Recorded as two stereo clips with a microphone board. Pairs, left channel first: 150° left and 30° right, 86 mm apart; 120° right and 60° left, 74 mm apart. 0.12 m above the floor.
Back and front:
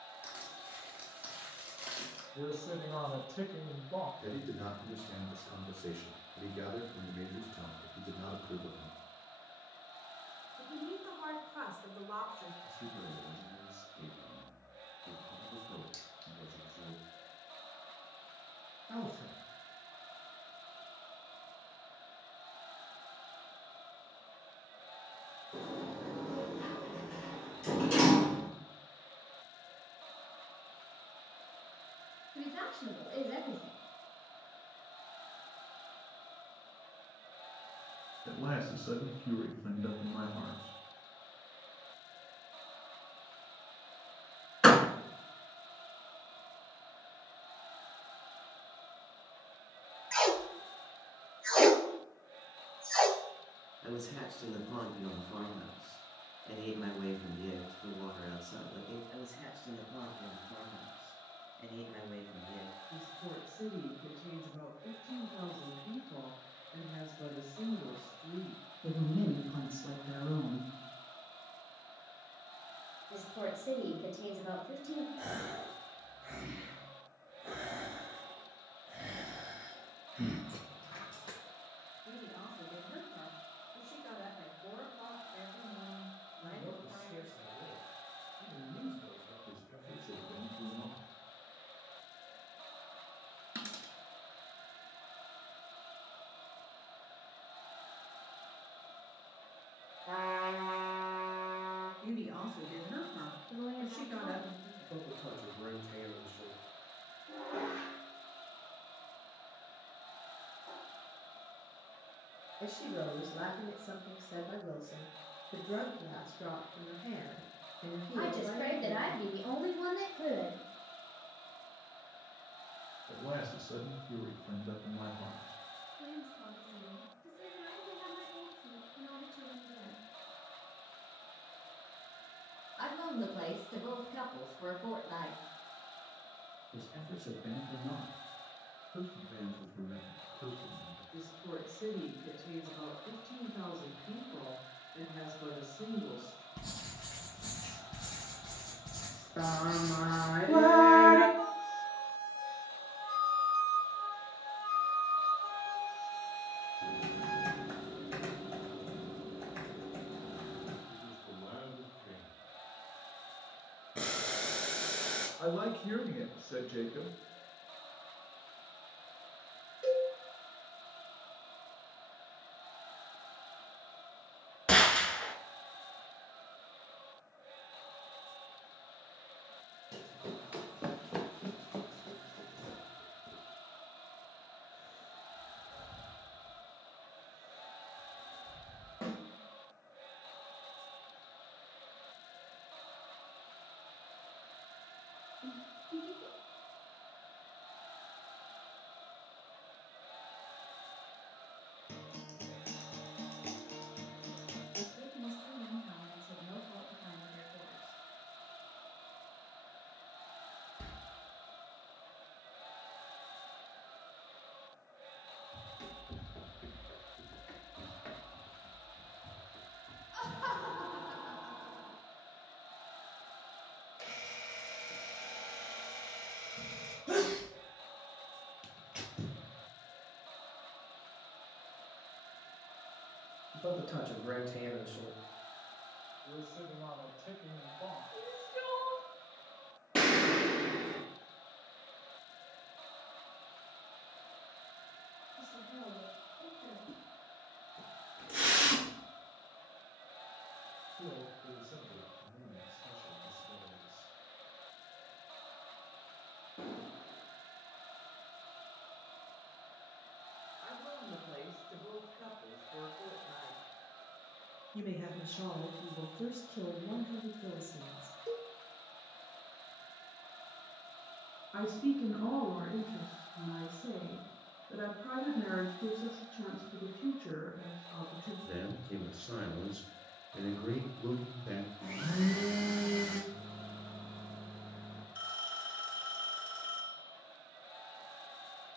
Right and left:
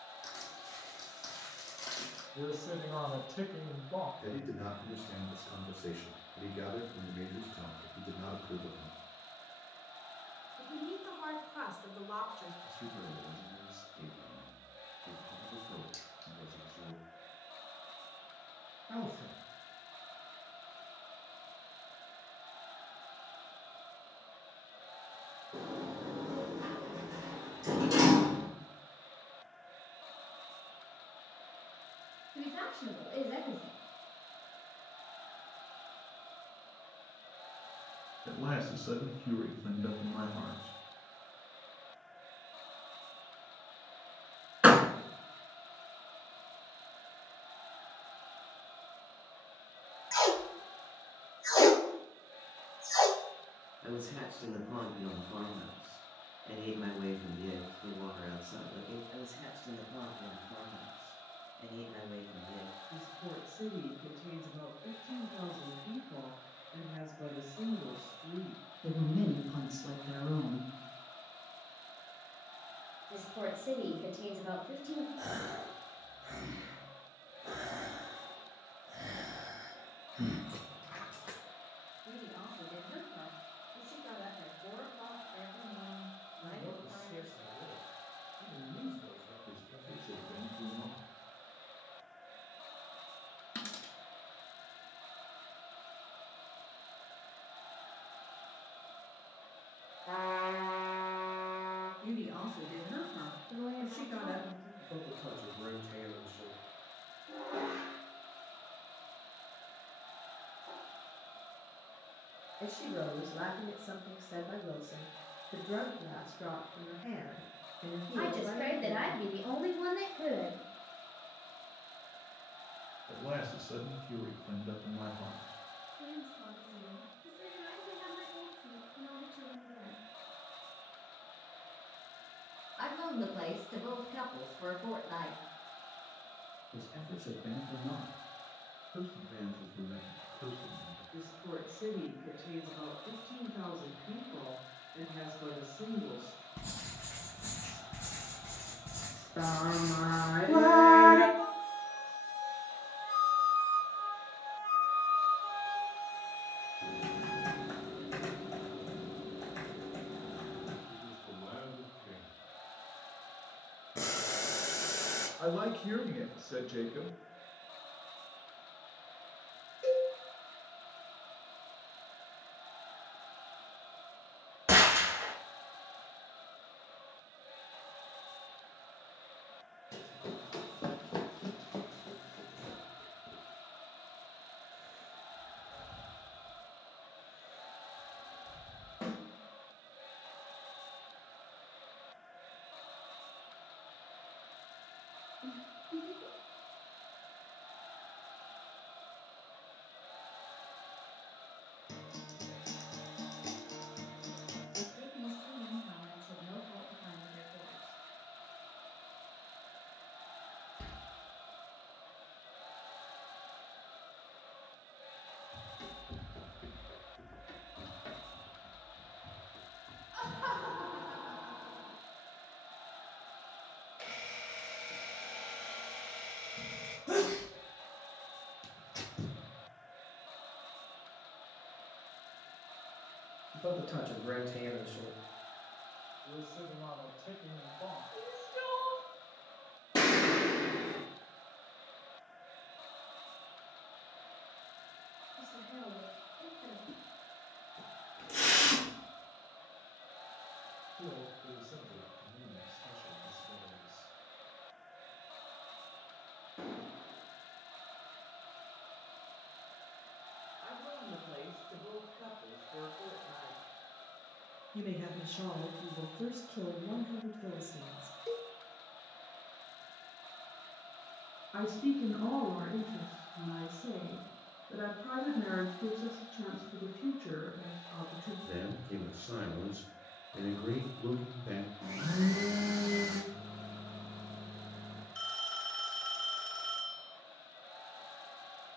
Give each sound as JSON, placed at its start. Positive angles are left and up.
{"t": 0.2, "sound": "crushing", "azimuth_deg": -95, "distance_m": 1.2}
{"t": 2.4, "sound": "a man speaking", "azimuth_deg": -15, "distance_m": 1.5}
{"t": 4.2, "sound": "a man speaking", "azimuth_deg": -80, "distance_m": 2.5}
{"t": 10.6, "sound": "a woman speaking", "azimuth_deg": -20, "distance_m": 1.1}
{"t": 12.6, "sound": "a man speaking", "azimuth_deg": 125, "distance_m": 1.3}
{"t": 15.9, "sound": "a clink", "azimuth_deg": 80, "distance_m": 1.2}
{"t": 18.9, "sound": "a man speaking", "azimuth_deg": 20, "distance_m": 1.3}
{"t": 25.5, "sound": "a sliding door", "azimuth_deg": 70, "distance_m": 2.0}
{"t": 32.4, "sound": "a woman speaking", "azimuth_deg": -125, "distance_m": 1.6}
{"t": 38.2, "sound": "a man speaking", "azimuth_deg": 180, "distance_m": 1.1}
{"t": 44.6, "sound": "a door slam", "azimuth_deg": 80, "distance_m": 0.7}
{"t": 50.1, "sound": "tape being pulled", "azimuth_deg": -130, "distance_m": 0.6}
{"t": 53.8, "sound": "a man speaking", "azimuth_deg": 70, "distance_m": 1.3}
{"t": 59.1, "sound": "a man speaking", "azimuth_deg": 50, "distance_m": 2.0}
{"t": 62.9, "sound": "a woman speaking", "azimuth_deg": 85, "distance_m": 1.7}
{"t": 68.8, "sound": "a woman speaking", "azimuth_deg": 170, "distance_m": 1.2}
{"t": 73.1, "sound": "a woman speaking", "azimuth_deg": 115, "distance_m": 2.5}
{"t": 75.2, "sound": "a gasp", "azimuth_deg": 45, "distance_m": 1.2}
{"t": 80.5, "sound": "a dropped coin", "azimuth_deg": 130, "distance_m": 2.5}
{"t": 82.0, "sound": "a woman speaking", "azimuth_deg": -125, "distance_m": 2.5}
{"t": 86.4, "sound": "a man speaking", "azimuth_deg": -95, "distance_m": 2.0}
{"t": 89.5, "sound": "a man speaking", "azimuth_deg": -165, "distance_m": 2.0}
{"t": 93.5, "sound": "a dropped coin", "azimuth_deg": -80, "distance_m": 0.9}
{"t": 100.1, "sound": "a trumpet", "azimuth_deg": -95, "distance_m": 1.9}
{"t": 102.0, "sound": "a woman speaking", "azimuth_deg": -105, "distance_m": 2.0}
{"t": 103.5, "sound": "a woman speaking", "azimuth_deg": 95, "distance_m": 2.0}
{"t": 104.8, "sound": "a man speaking", "azimuth_deg": 100, "distance_m": 1.5}
{"t": 107.3, "sound": "dishes clattering", "azimuth_deg": 95, "distance_m": 2.0}
{"t": 112.6, "sound": "a woman speaking", "azimuth_deg": -175, "distance_m": 2.0}
{"t": 118.2, "sound": "a woman speaking", "azimuth_deg": 125, "distance_m": 2.0}
{"t": 123.1, "sound": "a man speaking", "azimuth_deg": 140, "distance_m": 1.9}
{"t": 126.0, "sound": "a woman speaking", "azimuth_deg": 90, "distance_m": 1.5}
{"t": 132.8, "sound": "a woman speaking", "azimuth_deg": 145, "distance_m": 1.9}
{"t": 136.7, "sound": "a man speaking", "azimuth_deg": -115, "distance_m": 1.8}
{"t": 138.9, "sound": "a man speaking", "azimuth_deg": 5, "distance_m": 1.2}
{"t": 141.1, "sound": "a woman speaking", "azimuth_deg": 80, "distance_m": 1.8}
{"t": 146.6, "sound": "writing", "azimuth_deg": -175, "distance_m": 1.3}
{"t": 149.4, "sound": "singing", "azimuth_deg": -155, "distance_m": 0.6}
{"t": 151.4, "sound": "a flute", "azimuth_deg": -155, "distance_m": 1.4}
{"t": 156.8, "sound": "typing on a keyboard", "azimuth_deg": -85, "distance_m": 1.9}
{"t": 160.9, "sound": "a man speaking", "azimuth_deg": -170, "distance_m": 2.5}
{"t": 163.9, "sound": "boiling", "azimuth_deg": -140, "distance_m": 0.6}
{"t": 165.4, "sound": "a woman speaking", "azimuth_deg": 140, "distance_m": 1.1}
{"t": 169.8, "sound": "a cowbell", "azimuth_deg": -90, "distance_m": 1.3}
{"t": 174.7, "sound": "a gunshot", "azimuth_deg": 80, "distance_m": 0.5}
{"t": 179.9, "sound": "running footsteps", "azimuth_deg": -80, "distance_m": 1.8}
{"t": 182.6, "sound": "breathing", "azimuth_deg": -20, "distance_m": 0.9}
{"t": 189.0, "sound": "a snare drum", "azimuth_deg": -155, "distance_m": 3.0}
{"t": 195.4, "sound": "a giggle", "azimuth_deg": 0, "distance_m": 0.9}
{"t": 201.9, "sound": "a guitar", "azimuth_deg": -145, "distance_m": 0.5}
{"t": 204.9, "sound": "a woman speaking", "azimuth_deg": -90, "distance_m": 1.7}
{"t": 210.8, "sound": "a door slam", "azimuth_deg": -165, "distance_m": 0.7}
{"t": 215.5, "sound": "running footsteps", "azimuth_deg": -160, "distance_m": 3.0}
{"t": 220.1, "sound": "laughter", "azimuth_deg": 80, "distance_m": 1.2}
{"t": 224.0, "sound": "a camera shutter", "azimuth_deg": 175, "distance_m": 1.4}
{"t": 227.1, "sound": "a sneeze", "azimuth_deg": -135, "distance_m": 2.0}
{"t": 228.6, "sound": "tearing paper", "azimuth_deg": -110, "distance_m": 1.0}
{"t": 233.5, "sound": "a man speaking", "azimuth_deg": -150, "distance_m": 1.4}
{"t": 236.2, "sound": "a man speaking", "azimuth_deg": -100, "distance_m": 2.5}
{"t": 238.1, "sound": "crying", "azimuth_deg": -150, "distance_m": 1.0}
{"t": 239.9, "sound": "an explosion", "azimuth_deg": -130, "distance_m": 2.5}
{"t": 245.4, "sound": "a woman speaking", "azimuth_deg": 175, "distance_m": 2.5}
{"t": 246.9, "sound": "a splash", "azimuth_deg": -90, "distance_m": 1.4}
{"t": 251.0, "sound": "a man speaking", "azimuth_deg": 170, "distance_m": 1.2}
{"t": 256.6, "sound": "an explosion", "azimuth_deg": 155, "distance_m": 2.0}
{"t": 260.6, "sound": "a woman speaking", "azimuth_deg": 65, "distance_m": 1.4}
{"t": 264.7, "sound": "a woman speaking", "azimuth_deg": -165, "distance_m": 1.3}
{"t": 268.3, "sound": "a cowbell", "azimuth_deg": -30, "distance_m": 0.7}
{"t": 271.5, "sound": "a woman speaking", "azimuth_deg": -155, "distance_m": 1.4}
{"t": 278.4, "sound": "a man speaking", "azimuth_deg": 40, "distance_m": 1.2}
{"t": 281.8, "sound": "a blender", "azimuth_deg": 85, "distance_m": 1.5}
{"t": 283.3, "sound": "a microwave", "azimuth_deg": -140, "distance_m": 1.3}
{"t": 285.1, "sound": "a phone ringing", "azimuth_deg": -60, "distance_m": 0.9}